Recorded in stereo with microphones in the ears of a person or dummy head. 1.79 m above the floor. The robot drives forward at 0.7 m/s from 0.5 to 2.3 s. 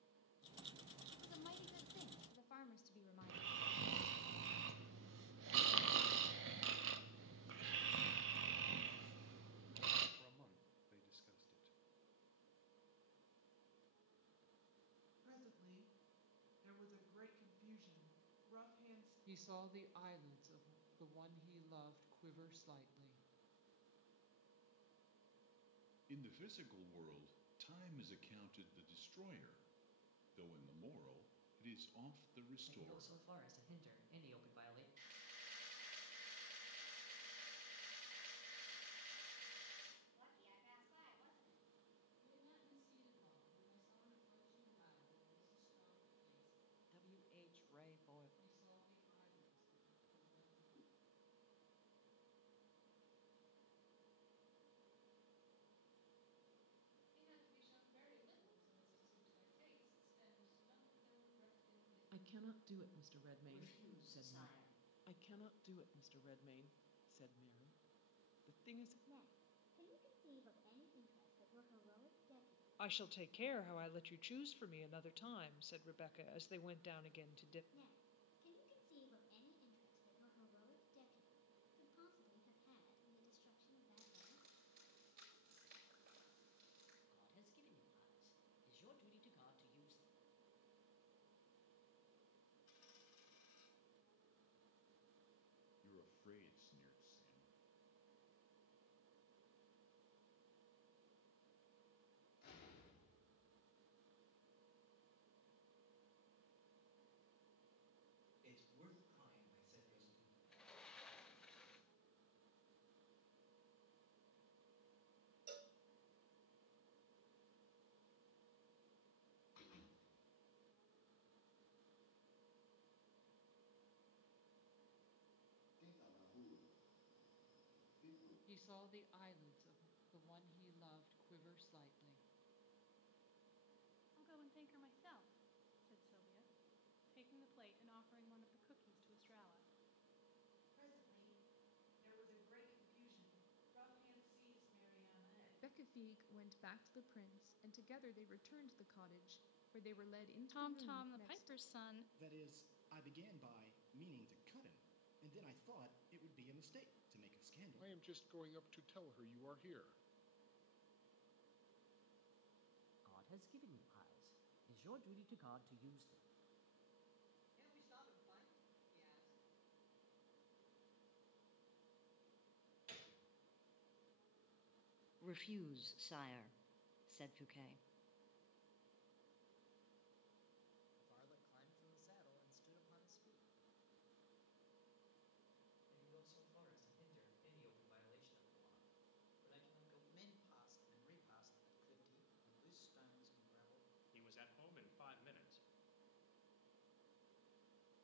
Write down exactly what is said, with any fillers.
It was a mighty good thing for the farmers to be reminded. For a month, they discussed it. Presently, there was a great confusion. Rough hands. He saw the eyelids of the one he loved quiver slightly. In the physical world, time is accounted the destroyer, though in the moral, it is oft the restorer. I can go so far as to hinder any open violation. Lucky I passed by, wasn't it? We had not been seated long when I saw a reflection around over Missus Strawberry Place. W H Ray Boyle. He saw the eyelids of the one he loved. He had to be shown very little so as to suit their tastes, and none of them regretted it a bit. I cannot do it, Mister Redmayne, Refuse, said sire. Mary. I cannot do it, Mister Redmayne, said Mary. The thing is... Nay, can you conceive of any interest that your heroic deputy... I shall take care how I let you choose for me another time, said Rebecca, as they went down again to dip. Nay, can you conceive of any interest that your heroic deputy could possibly have had in the destruction of that house? God has given you eyes. It is your duty to God to use them. You're afraid, sneered Sam. It's worth trying, said Josephine. He saw the eyelids of the one he loved quiver slightly. I'll go and thank her myself, said Sylvia, taking the plate and offering one of the cookies to Estralla. Presently, there was a great confusion. Rough hands seized Mariana. Bécafigue went back to the prince, and together they returned to the cottage, where they were led into Tom the room Tom, the next piper's son. That is, I began by meaning to cut him, and then I thought it would be a mistake to make a scandal. I am just going up to tell her you are here. God has given you eyes. It is your duty to God to use them. Can't we stop and fight? He asked. Refuse, sire, said Fouquet. The varlet climbed from the saddle and stood upon his feet. I can go so far as to hinder any open violation of the law, but I cannot go... Men passed them and repassed them at Clifty on loose stones and gravel. He was at home in five minutes.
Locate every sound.
1.1 s a woman speaking: 75° left (ahead or behind), 0.9 m; by 4.2 s 45° left (ahead or behind), 1.2 m
3.2 s snoring: 65° right (ahead or behind), 1.0 m
10.2 s a man speaking: 10° right (ahead or behind), 1.5 m
15.2 s a woman speaking: 85° right, 3 m
19.3 s a woman speaking: 50° right (ahead or behind), 1.0 m
26.1 s a man speaking: 40° right (ahead or behind), 1.3 m
32.7 s a man speaking: 85° right, 2 m
35.0 s a camera shutter: 45° right (ahead or behind), 7.5 m
40.2 s a woman speaking: 35° right (ahead or behind), 5 m
42.2 s a woman speaking: 85° right, 8.5 m
46.9 s a woman speaking: 5° left (ahead or behind), 1.2 m
48.4 s a woman speaking: 55° right (ahead or behind), 8.5 m
50.7 s a cat meowing: 40° right (ahead or behind), 4 m
57.1 s a woman speaking: 50° right (ahead or behind), 6.5 m
62.1 s a woman speaking: 70° right (ahead or behind), 0.7 m
63.5 s a woman speaking: 80° left, 5.5 m
65.1 s a woman speaking: 30° left (ahead or behind), 0.7 m
69.1 s a woman speaking: 15° right (ahead or behind), 1.1 m
72.8 s a woman speaking: 30° left (ahead or behind), 0.7 m
77.7 s a woman speaking: 80° left, 3.5 m
84.0 s frying: 50° right (ahead or behind), 9 m
87.1 s a man speaking: 40° left (ahead or behind), 2 m
92.7 s a dropped coin: 75° left (ahead or behind), 5.5 m
95.8 s a man speaking: 40° left (ahead or behind), 0.8 m
102.4 s an explosion: 50° left (ahead or behind), 3.5 m
108.4 s a man speaking: 45° right (ahead or behind), 6.5 m
110.4 s a sliding door: 5° left (ahead or behind), 0.8 m
115.5 s a cowbell: 40° right (ahead or behind), 0.7 m
119.5 s a thud: 70° left (ahead or behind), 6 m
125.8 s a man speaking: 75° left (ahead or behind), 4.5 m
128.5 s a woman speaking: 10° left (ahead or behind), 1.3 m
134.2 s a woman speaking: centre (ahead or behind), 0.9 m
140.8 s a woman speaking: 50° right (ahead or behind), 9 m
145.6 s a woman speaking: 55° left (ahead or behind), 0.5 m
150.5 s a woman speaking: 55° left (ahead or behind), 0.6 m
152.2 s a man speaking: 50° right (ahead or behind), 1.4 m
157.8 s a man speaking: 5° right (ahead or behind), 0.5 m
163.1 s a man speaking: 75° right (ahead or behind), 0.5 m
167.6 s a man speaking: 15° right (ahead or behind), 4.5 m
172.9 s a gunshot: 45° right (ahead or behind), 1.6 m
175.2 s a woman speaking: 5° right (ahead or behind), 0.6 m
181.0 s a man speaking: 55° left (ahead or behind), 1.6 m
185.9 s a man speaking: 70° left (ahead or behind), 6 m
190.1 s a man speaking: 85° left, 3 m
194.1 s a man speaking: 70° left (ahead or behind), 2.0 m